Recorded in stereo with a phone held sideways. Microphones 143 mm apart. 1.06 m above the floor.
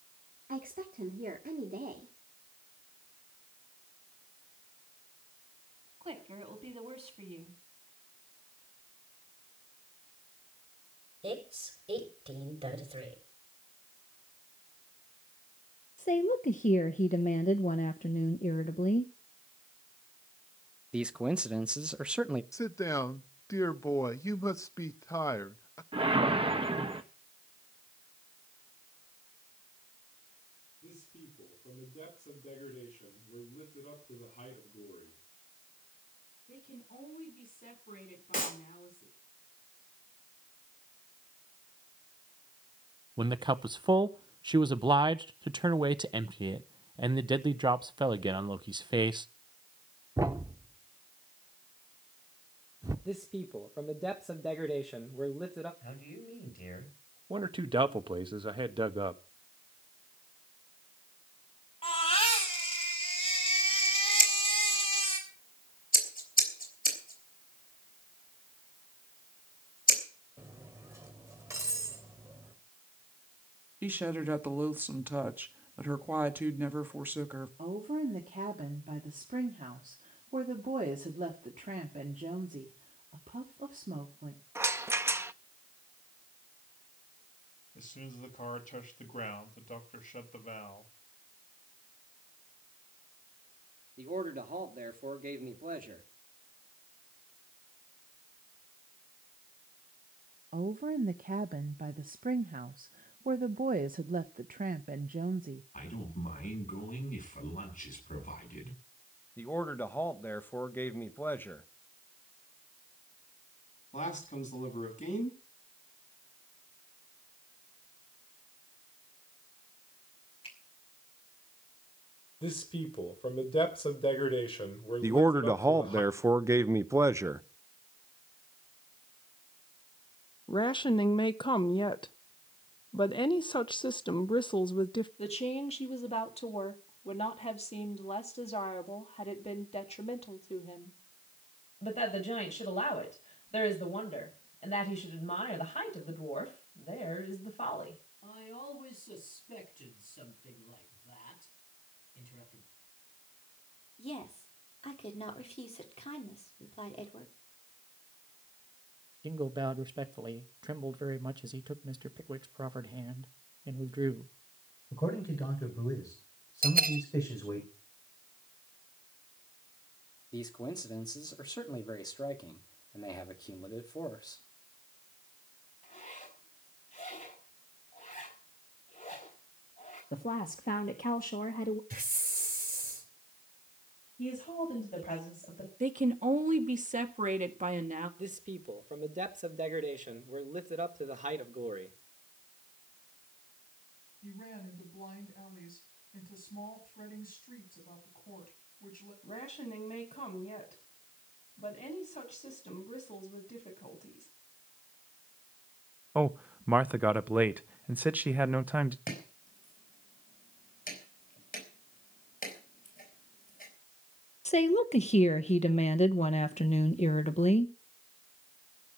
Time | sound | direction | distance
0.5 | a woman speaking | 80° right | 2.0 m
6.0 | a woman speaking | 45° right (ahead or behind) | 6 m
11.2 | a woman speaking | 45° right (ahead or behind) | 6 m
16.0 | a woman speaking | 60° left (ahead or behind) | 0.7 m
20.9 | a man speaking | 5° right (ahead or behind) | 0.5 m
22.5 | a man speaking | 20° left (ahead or behind) | 0.8 m
25.9 | a whoosh | 40° right (ahead or behind) | 1.3 m
30.8 | a man speaking | 60° left (ahead or behind) | 8.5 m
36.5 | a woman speaking | 80° left | 8.5 m
38.3 | a clap | 70° left (ahead or behind) | 3.5 m
43.2 | a man speaking | 30° right (ahead or behind) | 0.7 m
50.2 | a thud | 25° right (ahead or behind) | 0.7 m
53.0 | a man speaking | centre (ahead or behind) | 1.3 m
55.8 | a man speaking | 85° left | 5.5 m
57.3 | a man speaking | 35° right (ahead or behind) | 1.0 m
61.8 | a baby crying | 45° left (ahead or behind) | 6 m
64.2 | scissors | 85° left | 4 m
70.4 | cutlery clinking | 20° right (ahead or behind) | 3 m
73.8 | a woman speaking | 15° right (ahead or behind) | 1.5 m
77.6 | a woman speaking | 60° right (ahead or behind) | 2 m
84.5 | a rattle | 20° right (ahead or behind) | 0.6 m
87.8 | a man speaking | 65° left (ahead or behind) | 2 m
94.0 | a man speaking | 75° right (ahead or behind) | 2 m
100.5 | a woman speaking | 75° right (ahead or behind) | 0.5 m
105.7 | a man speaking | 70° left (ahead or behind) | 9 m
109.4 | a man speaking | 15° left (ahead or behind) | 1.1 m
113.9 | a man speaking | 60° left (ahead or behind) | 8.5 m
120.4 | a finger snap | 40° left (ahead or behind) | 5 m
122.4 | a man speaking | 40° left (ahead or behind) | 3.5 m
125.0 | a man speaking | 20° right (ahead or behind) | 0.6 m
130.5 | a woman speaking | 35° left (ahead or behind) | 0.7 m
135.2 | a woman speaking | 45° left (ahead or behind) | 2 m
141.8 | a woman speaking | 55° left (ahead or behind) | 6.5 m
148.2 | a man speaking | 75° left (ahead or behind) | 7.5 m
154.0 | a woman speaking | 45° left (ahead or behind) | 3 m
159.2 | a man speaking | 30° right (ahead or behind) | 1.2 m
164.9 | a man speaking | 30° left (ahead or behind) | 4 m
166.6 | a bell | 80° right | 0.6 m
170.3 | a man speaking | 30° left (ahead or behind) | 2 m
175.8 | a zipper | 60° left (ahead or behind) | 7.5 m
180.1 | a woman speaking | 75° left (ahead or behind) | 1.2 m
181.9 | a hiss | 80° right | 3 m
184.2 | a woman speaking | 75° left (ahead or behind) | 5.5 m
185.8 | a woman speaking | 60° right (ahead or behind) | 1.8 m
188.2 | a man speaking | 60° right (ahead or behind) | 1.7 m
194.2 | a woman speaking | 90° left | 7 m
199.2 | a woman speaking | 55° left (ahead or behind) | 6 m
206.2 | a man speaking | 10° right (ahead or behind) | 0.6 m
209.1 | chopping | 90° left | 5 m
214.4 | a woman speaking | 50° left (ahead or behind) | 1.0 m